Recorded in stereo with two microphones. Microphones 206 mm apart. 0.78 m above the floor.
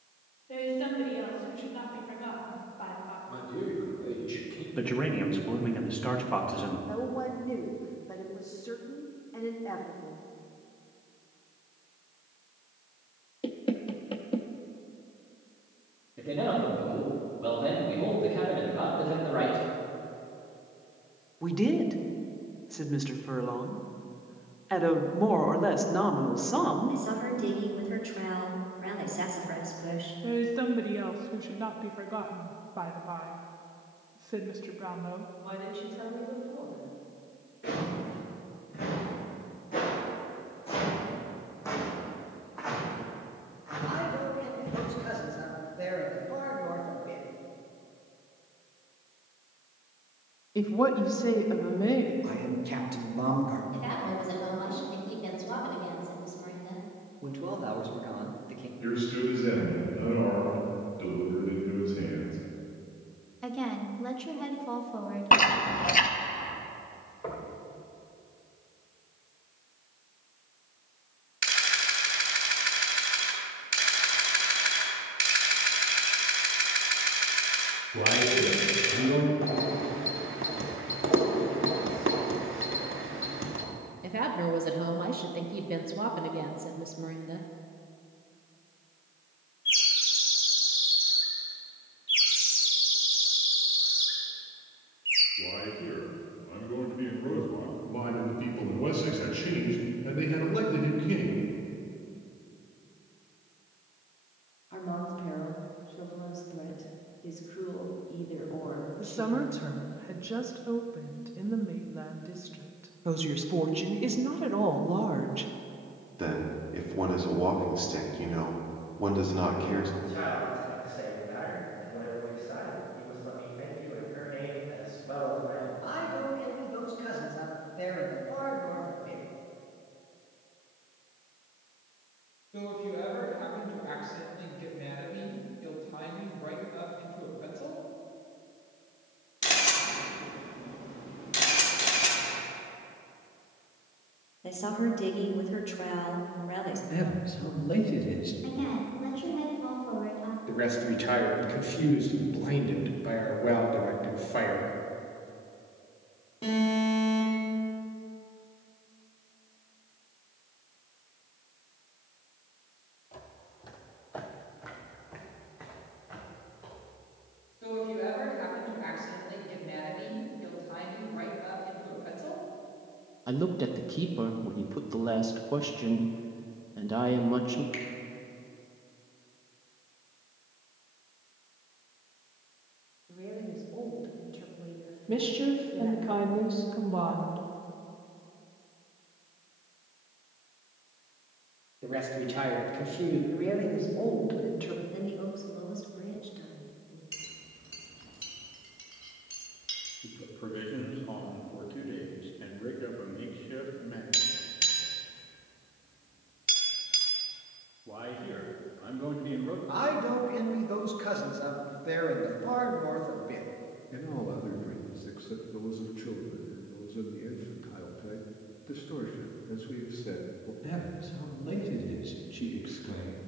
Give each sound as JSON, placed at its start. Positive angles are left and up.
{"t": 0.5, "sound": "a woman speaking", "side_deg": 35, "distance_m": 3.0}
{"t": 3.3, "sound": "a man speaking", "side_deg": 25, "distance_m": 3.0}
{"t": 4.8, "sound": "a man speaking", "side_deg": 5, "distance_m": 1.1}
{"t": 6.9, "sound": "a woman speaking", "side_deg": 15, "distance_m": 1.2}
{"t": 13.4, "sound": "knocking", "side_deg": 25, "distance_m": 0.6}
{"t": 16.2, "sound": "a man speaking", "side_deg": -10, "distance_m": 1.9}
{"t": 21.4, "sound": "a woman speaking", "side_deg": 0, "distance_m": 0.8}
{"t": 26.9, "sound": "a woman speaking", "side_deg": -70, "distance_m": 1.8}
{"t": 30.2, "sound": "a woman speaking", "side_deg": -20, "distance_m": 0.6}
{"t": 35.4, "sound": "a woman speaking", "side_deg": -30, "distance_m": 3.5}
{"t": 37.6, "sound": "footsteps", "side_deg": 60, "distance_m": 3.5}
{"t": 43.8, "sound": "a man speaking", "side_deg": -15, "distance_m": 3.0}
{"t": 50.5, "sound": "a woman speaking", "side_deg": 20, "distance_m": 0.8}
{"t": 52.2, "sound": "a man speaking", "side_deg": -50, "distance_m": 1.4}
{"t": 53.7, "sound": "a woman speaking", "side_deg": 40, "distance_m": 3.0}
{"t": 57.2, "sound": "a man speaking", "side_deg": -35, "distance_m": 1.5}
{"t": 58.8, "sound": "a man speaking", "side_deg": 75, "distance_m": 3.0}
{"t": 63.4, "sound": "a woman speaking", "side_deg": 5, "distance_m": 1.1}
{"t": 65.3, "sound": "chewing", "side_deg": 40, "distance_m": 0.5}
{"t": 67.2, "sound": "knocking", "side_deg": 25, "distance_m": 1.6}
{"t": 71.4, "sound": "a camera shutter", "side_deg": -65, "distance_m": 2.5}
{"t": 77.9, "sound": "a man speaking", "side_deg": -60, "distance_m": 2.0}
{"t": 79.4, "sound": "keys jangling", "side_deg": -70, "distance_m": 1.2}
{"t": 84.0, "sound": "a woman speaking", "side_deg": -45, "distance_m": 0.7}
{"t": 89.7, "sound": "a bird", "side_deg": 75, "distance_m": 2.5}
{"t": 95.4, "sound": "a man speaking", "side_deg": 55, "distance_m": 1.7}
{"t": 97.8, "sound": "a man speaking", "side_deg": 35, "distance_m": 2.5}
{"t": 104.7, "sound": "a woman speaking", "side_deg": 35, "distance_m": 1.4}
{"t": 109.0, "sound": "a woman speaking", "side_deg": -15, "distance_m": 0.6}
{"t": 113.0, "sound": "a woman speaking", "side_deg": -30, "distance_m": 0.7}
{"t": 116.2, "sound": "a man speaking", "side_deg": -25, "distance_m": 1.3}
{"t": 120.0, "sound": "a man speaking", "side_deg": 55, "distance_m": 3.5}
{"t": 125.8, "sound": "a man speaking", "side_deg": 40, "distance_m": 4.0}
{"t": 132.5, "sound": "a woman speaking", "side_deg": 45, "distance_m": 3.5}
{"t": 139.4, "sound": "a camera shutter", "side_deg": 35, "distance_m": 2.0}
{"t": 144.4, "sound": "a woman speaking", "side_deg": 30, "distance_m": 1.2}
{"t": 146.9, "sound": "a man speaking", "side_deg": 45, "distance_m": 1.2}
{"t": 148.4, "sound": "a woman speaking", "side_deg": 60, "distance_m": 1.6}
{"t": 150.5, "sound": "a man speaking", "side_deg": 50, "distance_m": 1.4}
{"t": 156.4, "sound": "an alarm", "side_deg": 30, "distance_m": 2.5}
{"t": 163.1, "sound": "footsteps", "side_deg": 40, "distance_m": 1.0}
{"t": 167.6, "sound": "a woman speaking", "side_deg": 55, "distance_m": 4.0}
{"t": 173.3, "sound": "a woman speaking", "side_deg": -15, "distance_m": 0.5}
{"t": 177.7, "sound": "a finger snap", "side_deg": 70, "distance_m": 1.7}
{"t": 183.1, "sound": "a woman speaking", "side_deg": -20, "distance_m": 2.0}
{"t": 185.1, "sound": "a woman speaking", "side_deg": -25, "distance_m": 1.0}
{"t": 191.8, "sound": "a man speaking", "side_deg": -30, "distance_m": 2.5}
{"t": 193.3, "sound": "a woman speaking", "side_deg": 5, "distance_m": 1.8}
{"t": 194.9, "sound": "a woman speaking", "side_deg": 75, "distance_m": 1.4}
{"t": 197.1, "sound": "a clink", "side_deg": 85, "distance_m": 3.5}
{"t": 200.0, "sound": "a man speaking", "side_deg": 25, "distance_m": 1.4}
{"t": 204.1, "sound": "tapping", "side_deg": -65, "distance_m": 2.0}
{"t": 207.9, "sound": "a man speaking", "side_deg": -15, "distance_m": 1.0}
{"t": 209.7, "sound": "a man speaking", "side_deg": -50, "distance_m": 1.2}
{"t": 213.9, "sound": "a man speaking", "side_deg": 40, "distance_m": 1.2}
{"t": 220.6, "sound": "a man speaking", "side_deg": 40, "distance_m": 1.4}